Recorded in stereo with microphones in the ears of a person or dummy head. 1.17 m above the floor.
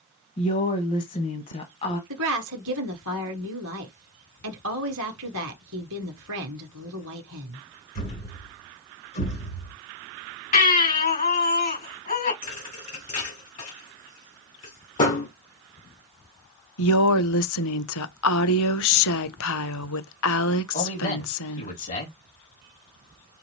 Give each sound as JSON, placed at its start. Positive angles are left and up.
{"t": 0.4, "sound": "a woman speaking", "side_deg": 25, "distance_m": 1.4}
{"t": 2.1, "sound": "a woman speaking", "side_deg": -65, "distance_m": 0.8}
{"t": 8.0, "sound": "a thud", "side_deg": 55, "distance_m": 3.0}
{"t": 10.5, "sound": "a baby crying", "side_deg": 55, "distance_m": 3.5}
{"t": 12.4, "sound": "a thud", "side_deg": 40, "distance_m": 1.6}
{"t": 16.8, "sound": "a woman speaking", "side_deg": 75, "distance_m": 0.5}
{"t": 20.7, "sound": "a man speaking", "side_deg": 45, "distance_m": 3.0}